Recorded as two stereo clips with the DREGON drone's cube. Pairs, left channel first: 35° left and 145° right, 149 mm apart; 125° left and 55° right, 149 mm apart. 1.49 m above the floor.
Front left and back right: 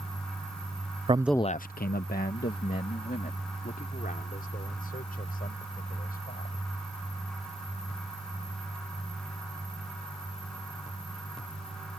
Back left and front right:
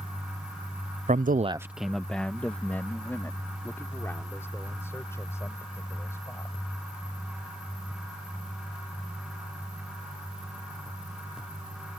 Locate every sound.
1.1 s a man speaking: 90° right; by 6.5 s 50° left